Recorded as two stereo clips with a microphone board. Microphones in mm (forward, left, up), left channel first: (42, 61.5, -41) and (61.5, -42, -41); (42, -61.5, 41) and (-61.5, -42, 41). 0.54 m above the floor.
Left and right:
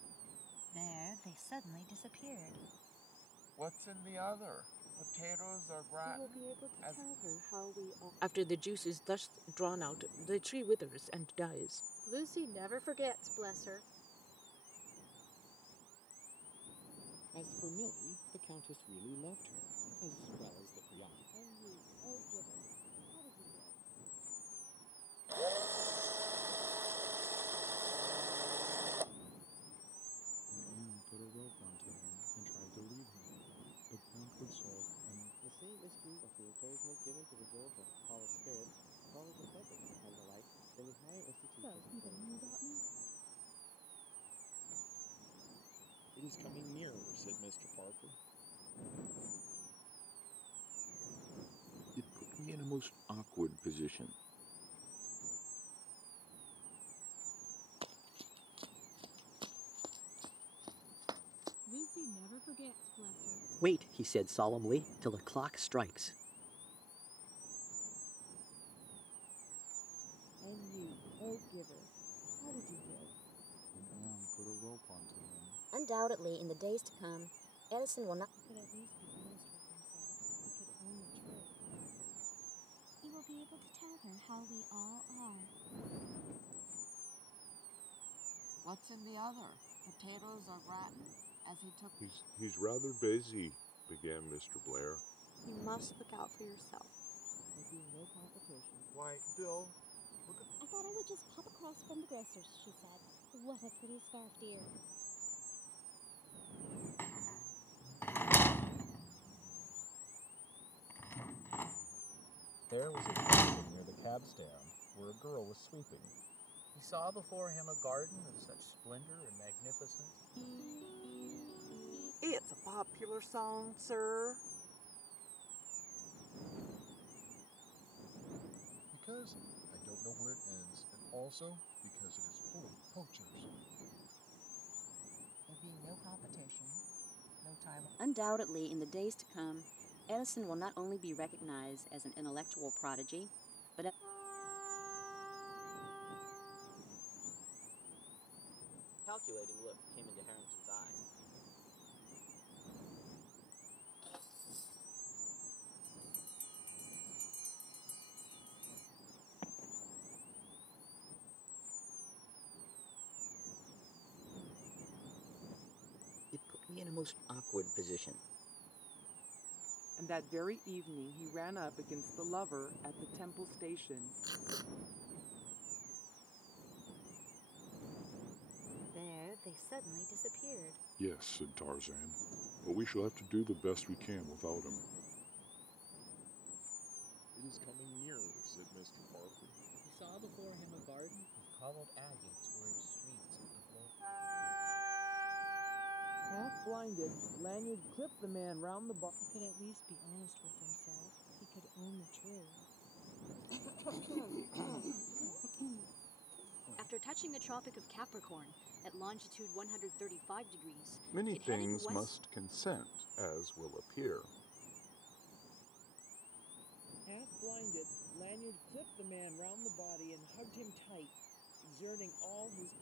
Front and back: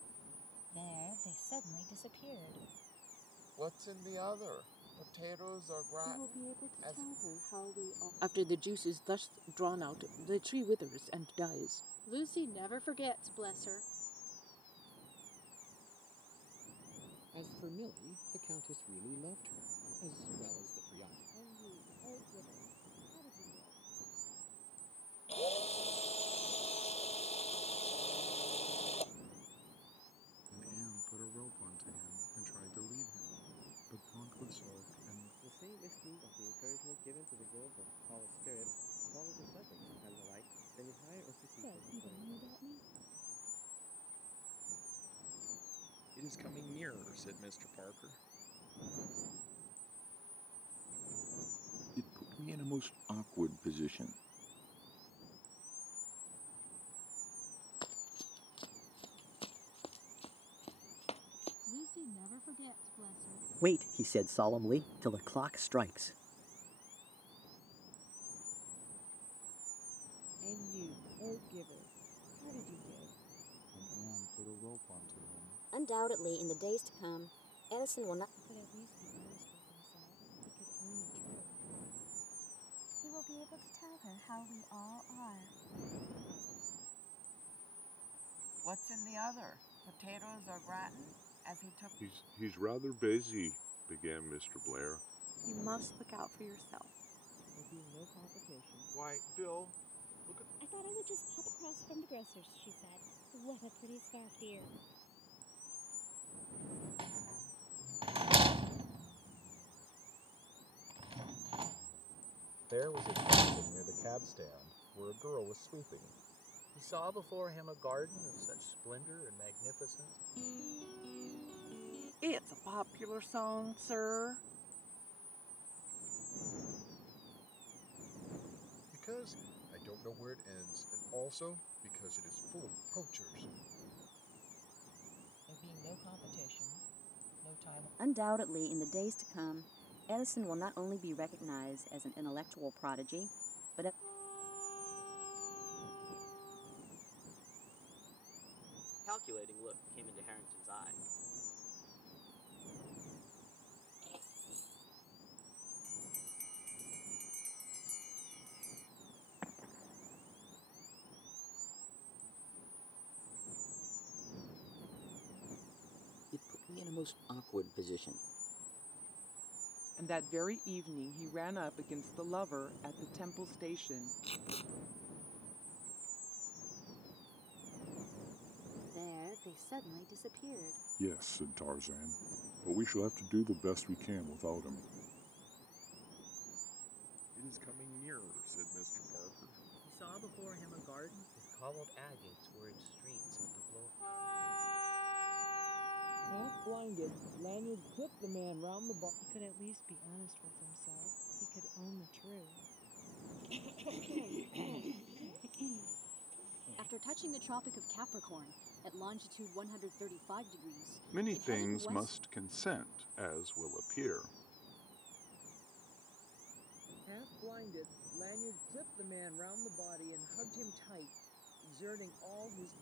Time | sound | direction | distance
0.7 | a woman speaking | 15° left | ?
3.6 | a woman speaking | 150° right | ?
6.0 | a woman speaking | 20° right | ?
8.2 | a woman speaking | 170° right | ?
12.1 | a woman speaking | 30° right | ?
17.3 | a man speaking | 135° left | ?
21.3 | a woman speaking | 45° left | ?
25.3 | a drill | 10° right | ?
30.5 | a man speaking | 85° left | ?
35.4 | a man speaking | 125° right | ?
41.6 | a woman speaking | 175° left | ?
46.2 | a man speaking | 80° left | ?
52.0 | a man speaking | 130° right | ?
57.8 | running footsteps | 55° right | ?
61.7 | a woman speaking | 125° left | ?
63.6 | a man speaking | 155° right | ?
70.4 | a woman speaking | 150° left | ?
73.7 | a man speaking | 40° left | ?
75.7 | a woman speaking | 40° right | ?
78.4 | a woman speaking | 40° right | ?
83.0 | a woman speaking | 70° right | ?
88.6 | a woman speaking | 115° right | ?
92.0 | a man speaking | 95° left | ?
95.5 | a woman speaking | 110° left | ?
97.6 | a woman speaking | 75° left | ?
98.9 | a man speaking | 60° left | ?
100.6 | a woman speaking | 30° right | ?
107.0 | a rattle | 165° left | ?
112.7 | a man speaking | 130° left | ?
116.8 | a man speaking | 130° right | ?
120.4 | a piano | 80° left | ?
122.2 | a woman speaking | 125° right | ?
128.9 | a man speaking | 100° right | ?
135.5 | a woman speaking | 25° right | ?
138.0 | a woman speaking | straight behind | ?
144.0 | a trumpet | 10° left | ?
149.1 | a man speaking | 80° left | ?
154.0 | keys jangling | 175° right | ?
155.8 | a bell | 75° left | ?
159.4 | an explosion | 90° left | ?
166.3 | a man speaking | 5° left | ?
170.0 | a woman speaking | 115° right | ?
174.2 | tape being pulled | 25° right | ?
178.9 | a woman speaking | 145° right | ?
181.0 | a man speaking | 165° left | ?
187.4 | a man speaking | 125° right | ?
189.8 | a man speaking | 80° right | ?
191.4 | a man speaking | 100° right | ?
194.0 | a trumpet | 25° right | ?
196.3 | a woman speaking | 175° right | ?
199.2 | a woman speaking | 90° left | ?
203.4 | throat clearing | 160° left | ?
206.8 | a woman speaking | straight behind | ?
211.1 | a man speaking | 70° left | ?
217.1 | a woman speaking | 120° left | ?